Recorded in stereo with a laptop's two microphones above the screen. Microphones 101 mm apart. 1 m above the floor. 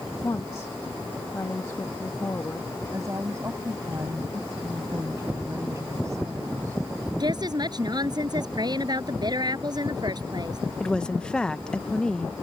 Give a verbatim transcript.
Once, travelling swiftly forward, as I was occupied in just as much nonsense as praying about the bitter apples in the first place. It was in fact Eponine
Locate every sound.
0.2 s a woman speaking: 30° left (ahead or behind)
2.9 s a woman speaking: 30° right (ahead or behind)
7.2 s a woman speaking: 45° right (ahead or behind)
10.8 s a woman speaking: 10° left (ahead or behind)